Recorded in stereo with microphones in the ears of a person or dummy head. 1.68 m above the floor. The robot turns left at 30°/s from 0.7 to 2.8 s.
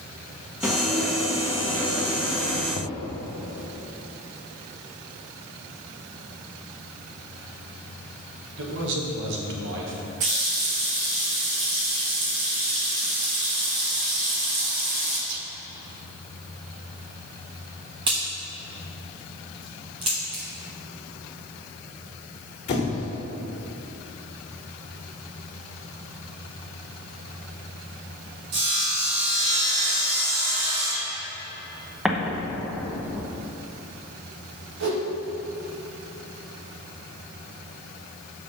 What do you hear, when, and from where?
0.6 s dishes clattering: 170° right, 1.1 m; by 2.6 s 135° left, 1.1 m
2.7 s knocking: 30° left (ahead or behind), 0.7 m
8.6 s a man speaking: 65° right (ahead or behind), 1.5 m
10.2 s a running tap: 35° right (ahead or behind), 0.9 m
15.3 s whispering: 50° right (ahead or behind), 0.7 m
18.1 s a crack: 20° right (ahead or behind), 1.1 m
22.7 s a squeak: 35° left (ahead or behind), 1.6 m
28.5 s sawing: 60° right (ahead or behind), 2.5 m
32.0 s an explosion: 5° right (ahead or behind), 1.0 m
34.8 s a whoosh: 60° right (ahead or behind), 1.2 m